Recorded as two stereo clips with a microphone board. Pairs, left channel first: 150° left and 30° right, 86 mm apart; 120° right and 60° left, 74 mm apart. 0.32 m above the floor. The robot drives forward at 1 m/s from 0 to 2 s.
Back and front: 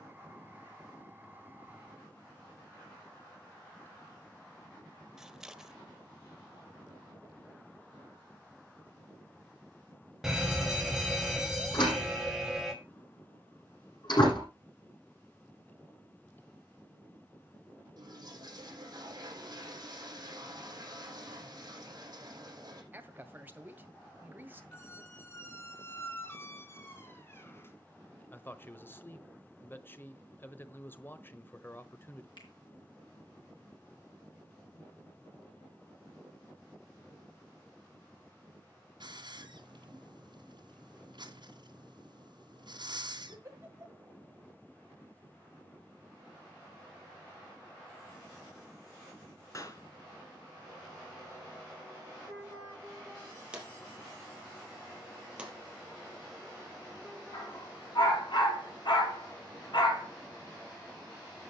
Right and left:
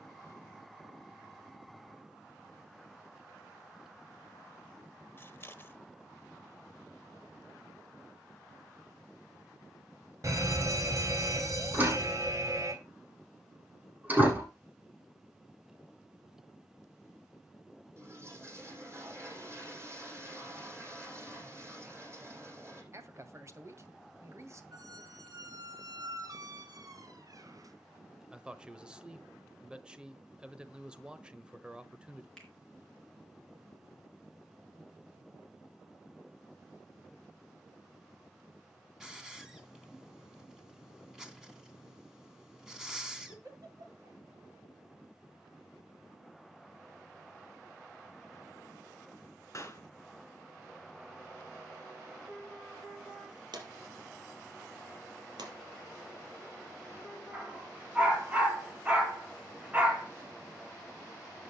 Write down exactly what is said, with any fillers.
Africa furnished the wheat, and Greece. I thought she was asleep, but she evidently was watching for her opportunity.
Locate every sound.
5.2 s scissors: 110° right, 1.0 m
10.2 s a fire alarm: 55° left, 3 m
11.7 s a door slam: 125° left, 8 m
18.0 s a toilet flushing: 10° left, 6.5 m
22.9 s a man speaking: 30° left, 2.0 m
24.7 s a squeak: 90° left, 1.9 m
28.3 s a man speaking: 125° left, 1.1 m
32.4 s a finger snap: 165° left, 4 m
39.0 s a hiss: 20° right, 2.5 m
43.3 s a giggle: 30° left, 7.5 m
49.5 s a clap: 165° right, 3.5 m
53.5 s a drawer: 50° left, 3.5 m
57.3 s a dog barking: 130° left, 4 m